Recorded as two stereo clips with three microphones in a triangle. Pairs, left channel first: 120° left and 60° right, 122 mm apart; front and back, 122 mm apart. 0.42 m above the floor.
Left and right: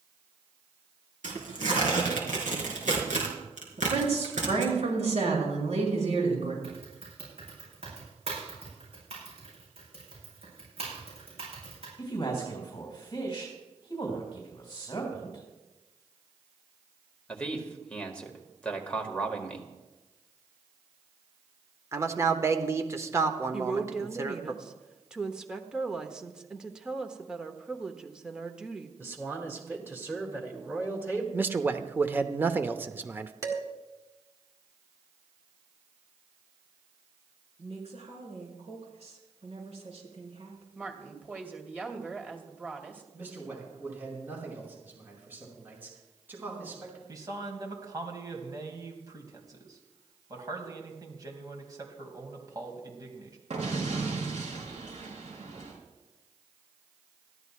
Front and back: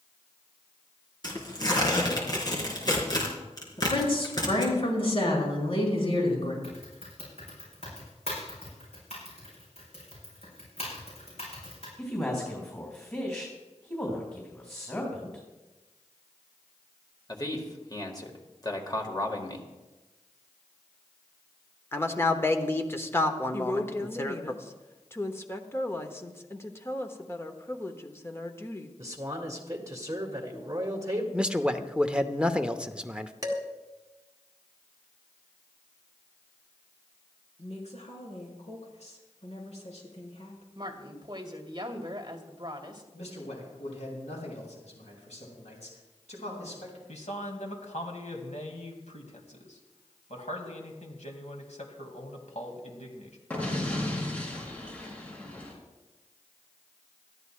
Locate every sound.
1.2 s tearing paper: 55° right, 3.5 m
3.8 s a woman speaking: 40° right, 5 m
6.6 s typing on a keyboard: 25° right, 8 m
12.0 s a man speaking: 65° left, 3.5 m
17.3 s a man speaking: 40° left, 1.8 m
21.9 s a man speaking: 40° right, 1.0 m
23.5 s a woman speaking: 15° left, 1.0 m
29.0 s a man speaking: 125° right, 1.7 m
31.3 s a man speaking: 110° right, 0.8 m
33.4 s dishes clattering: 120° right, 2 m
37.6 s a woman speaking: 25° right, 4.5 m
40.8 s a woman speaking: 130° right, 2.5 m
43.1 s a man speaking: 15° left, 5 m
47.1 s a man speaking: straight ahead, 3 m
53.5 s an explosion: 80° right, 4.5 m